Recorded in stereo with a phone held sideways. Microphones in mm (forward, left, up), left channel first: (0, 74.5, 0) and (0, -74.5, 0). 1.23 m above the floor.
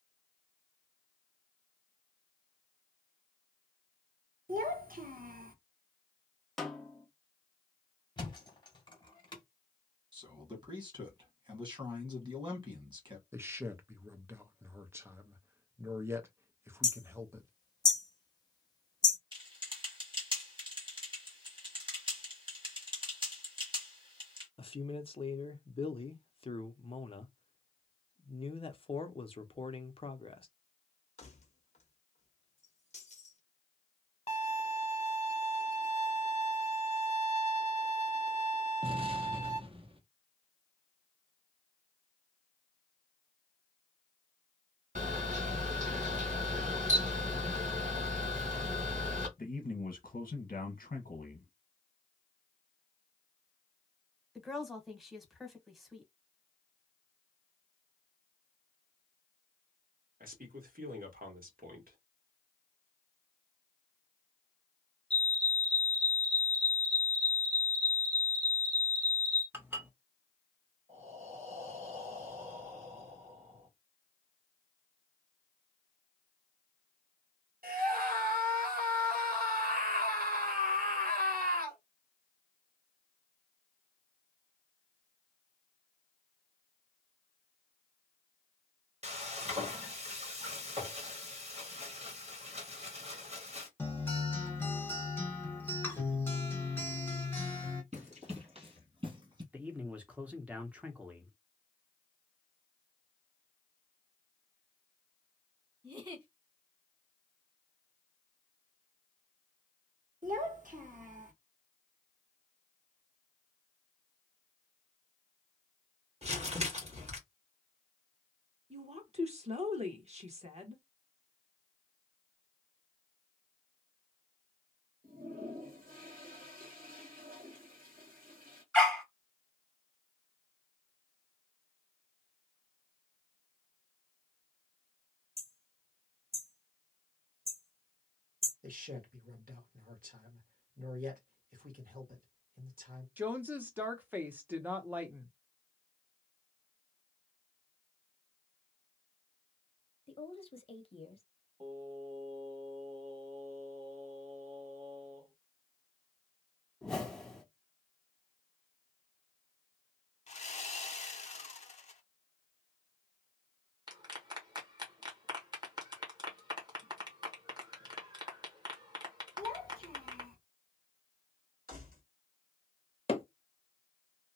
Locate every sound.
4.5 s a child speaking: 70° right (ahead or behind), 0.8 m
6.6 s a snare drum: centre (ahead or behind), 0.7 m
8.2 s a thud: 30° left (ahead or behind), 1.1 m
10.1 s a man speaking: 30° right (ahead or behind), 1.4 m
13.3 s a man speaking: 15° right (ahead or behind), 0.6 m
16.8 s hammering: 25° left (ahead or behind), 0.6 m
19.3 s typing on a keyboard: 35° right (ahead or behind), 1.3 m
24.6 s a man speaking: 40° left (ahead or behind), 0.6 m
31.2 s keys jangling: 50° left (ahead or behind), 0.7 m
34.3 s a violin: 45° left (ahead or behind), 0.8 m
38.8 s an explosion: 40° right (ahead or behind), 0.6 m
45.0 s a camera shutter: 60° right (ahead or behind), 1.9 m
49.4 s a man speaking: 70° left (ahead or behind), 1.1 m
54.4 s a woman speaking: centre (ahead or behind), 1.1 m
60.2 s a man speaking: 80° right, 1.3 m
65.1 s a fire alarm: 5° left (ahead or behind), 0.9 m
69.5 s dishes clattering: 15° right (ahead or behind), 0.8 m
70.9 s breathing: 50° right (ahead or behind), 1.6 m
77.6 s a scream: 80° right, 1.5 m
89.0 s frying: 45° right (ahead or behind), 1.1 m
93.8 s a guitar: 15° left (ahead or behind), 0.9 m
97.9 s running footsteps: 50° right (ahead or behind), 1.9 m; by 99.4 s 30° right (ahead or behind), 1.5 m
99.5 s a man speaking: 10° right (ahead or behind), 0.7 m
105.8 s a giggle: 25° right (ahead or behind), 1.4 m
110.2 s a child speaking: 65° right (ahead or behind), 1.5 m
116.2 s crumpling: 45° right (ahead or behind), 1.4 m
118.7 s a woman speaking: 45° right (ahead or behind), 1.1 m
125.0 s a toilet flushing: 75° right (ahead or behind), 1.1 m
128.7 s a dog barking: 5° left (ahead or behind), 1.2 m
135.4 s hammering: 45° right (ahead or behind), 0.6 m
138.6 s a man speaking: 70° right (ahead or behind), 1.3 m
143.2 s a woman speaking: 10° right (ahead or behind), 0.7 m
150.1 s a woman speaking: 40° left (ahead or behind), 0.7 m
151.6 s singing: 40° right (ahead or behind), 1.2 m
156.8 s a whoosh: 5° left (ahead or behind), 0.8 m
160.3 s sawing: 50° left (ahead or behind), 0.7 m
163.9 s a clap: 30° right (ahead or behind), 0.9 m
169.4 s a child speaking: 80° right, 1.7 m
171.7 s keys jangling: 75° right (ahead or behind), 1.5 m
173.1 s hammering: 40° left (ahead or behind), 0.7 m